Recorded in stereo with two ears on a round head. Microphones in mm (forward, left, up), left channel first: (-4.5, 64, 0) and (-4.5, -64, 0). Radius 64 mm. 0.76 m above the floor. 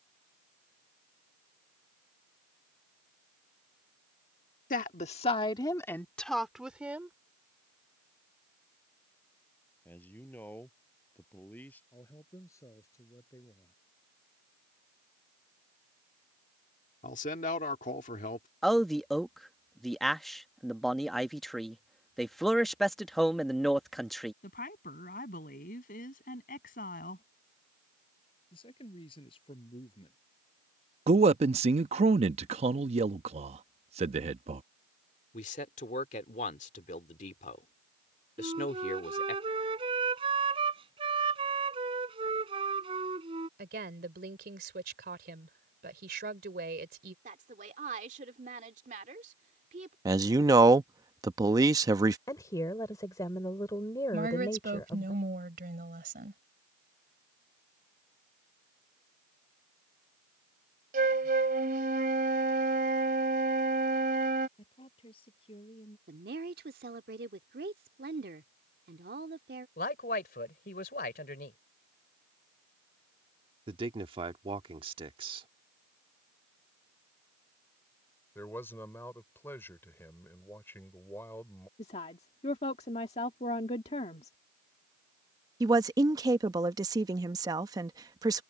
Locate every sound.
4.7 s a woman speaking: 60° left (ahead or behind); by 7.2 s 15° right (ahead or behind)
9.8 s a man speaking: 10° left (ahead or behind)
11.9 s a man speaking: 20° left (ahead or behind)
17.0 s a man speaking: 55° left (ahead or behind)
18.6 s a man speaking: centre (ahead or behind)
24.4 s a woman speaking: 65° left (ahead or behind)
28.5 s a man speaking: 35° left (ahead or behind)
31.1 s a man speaking: 45° right (ahead or behind)
35.3 s a man speaking: 55° left (ahead or behind)
38.4 s a flute: 40° right (ahead or behind)
43.6 s a woman speaking: 75° right (ahead or behind)
47.2 s a woman speaking: 55° right (ahead or behind)
50.0 s a man speaking: 25° right (ahead or behind)
52.3 s a woman speaking: 25° left (ahead or behind)
54.1 s a woman speaking: 60° right (ahead or behind)
60.9 s a flute: 65° right (ahead or behind)
64.6 s a woman speaking: 40° left (ahead or behind)
66.1 s a woman speaking: 75° right (ahead or behind)
69.8 s a man speaking: 70° left (ahead or behind)
73.7 s a man speaking: 40° right (ahead or behind)
78.3 s a man speaking: 15° left (ahead or behind)
81.8 s a woman speaking: 45° left (ahead or behind)
85.6 s a woman speaking: 25° right (ahead or behind)